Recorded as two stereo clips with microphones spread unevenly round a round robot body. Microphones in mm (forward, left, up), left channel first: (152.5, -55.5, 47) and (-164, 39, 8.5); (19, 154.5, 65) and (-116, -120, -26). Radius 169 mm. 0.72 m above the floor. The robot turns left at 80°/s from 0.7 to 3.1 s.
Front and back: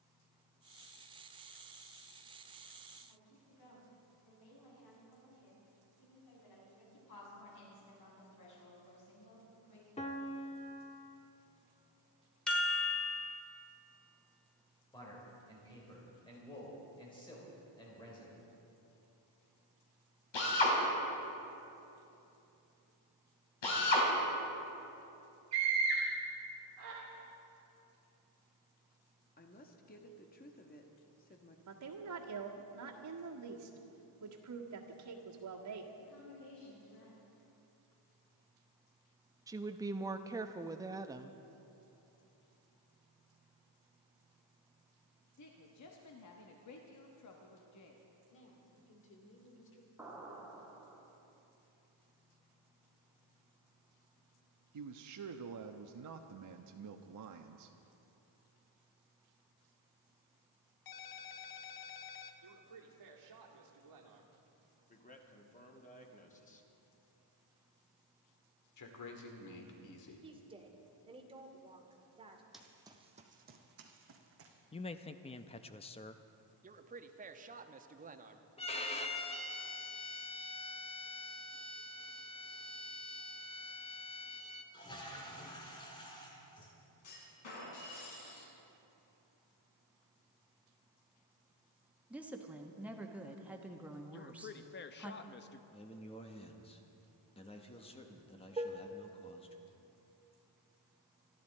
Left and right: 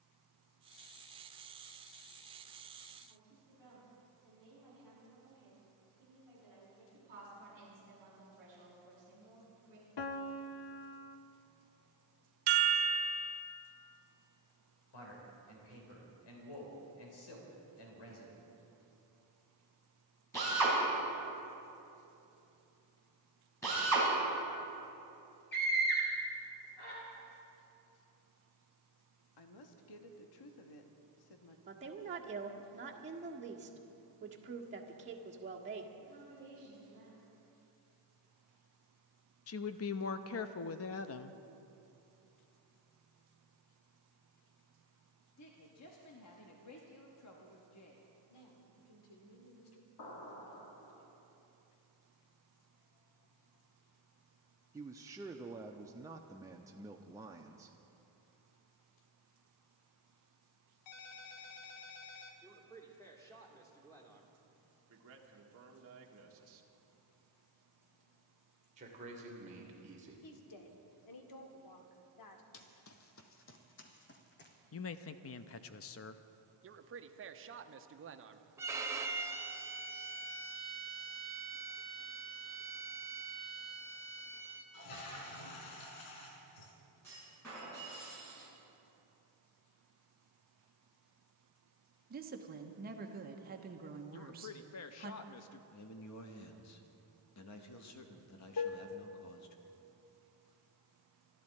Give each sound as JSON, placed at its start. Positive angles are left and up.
{"t": 3.1, "sound": "a woman speaking", "azimuth_deg": -25, "distance_m": 7.5}
{"t": 6.9, "sound": "a woman speaking", "azimuth_deg": -55, "distance_m": 7.0}
{"t": 10.0, "sound": "a piano", "azimuth_deg": 55, "distance_m": 0.8}
{"t": 12.5, "sound": "a chime", "azimuth_deg": -105, "distance_m": 1.1}
{"t": 14.9, "sound": "a man speaking", "azimuth_deg": 60, "distance_m": 3.5}
{"t": 20.3, "sound": "a drill", "azimuth_deg": -20, "distance_m": 3.5}
{"t": 25.5, "sound": "a scream", "azimuth_deg": 125, "distance_m": 2.5}
{"t": 29.4, "sound": "a woman speaking", "azimuth_deg": 50, "distance_m": 1.2}
{"t": 31.7, "sound": "a woman speaking", "azimuth_deg": -175, "distance_m": 1.6}
{"t": 36.0, "sound": "a woman speaking", "azimuth_deg": -55, "distance_m": 3.5}
{"t": 39.5, "sound": "a woman speaking", "azimuth_deg": 100, "distance_m": 0.6}
{"t": 45.4, "sound": "a woman speaking", "azimuth_deg": 20, "distance_m": 1.2}
{"t": 48.3, "sound": "a woman speaking", "azimuth_deg": 40, "distance_m": 2.5}
{"t": 50.0, "sound": "an explosion", "azimuth_deg": 80, "distance_m": 2.5}
{"t": 54.7, "sound": "a man speaking", "azimuth_deg": 175, "distance_m": 0.8}
{"t": 60.9, "sound": "a ringtone", "azimuth_deg": 15, "distance_m": 1.1}
{"t": 62.4, "sound": "a man speaking", "azimuth_deg": 150, "distance_m": 2.5}
{"t": 64.9, "sound": "a man speaking", "azimuth_deg": -85, "distance_m": 1.6}
{"t": 68.8, "sound": "a man speaking", "azimuth_deg": -55, "distance_m": 2.5}
{"t": 70.2, "sound": "a woman speaking", "azimuth_deg": 90, "distance_m": 1.8}
{"t": 72.5, "sound": "running footsteps", "azimuth_deg": 70, "distance_m": 1.3}
{"t": 74.7, "sound": "a man speaking", "azimuth_deg": 50, "distance_m": 0.5}
{"t": 76.6, "sound": "a man speaking", "azimuth_deg": -140, "distance_m": 0.9}
{"t": 78.6, "sound": "a violin", "azimuth_deg": -85, "distance_m": 1.0}
{"t": 84.7, "sound": "a toilet flushing", "azimuth_deg": 60, "distance_m": 2.0}
{"t": 87.0, "sound": "a clunk", "azimuth_deg": -20, "distance_m": 6.0}
{"t": 92.1, "sound": "a woman speaking", "azimuth_deg": -120, "distance_m": 1.2}
{"t": 94.1, "sound": "a man speaking", "azimuth_deg": 30, "distance_m": 0.7}
{"t": 95.7, "sound": "a man speaking", "azimuth_deg": 55, "distance_m": 1.2}
{"t": 98.6, "sound": "dishes clattering", "azimuth_deg": 90, "distance_m": 1.4}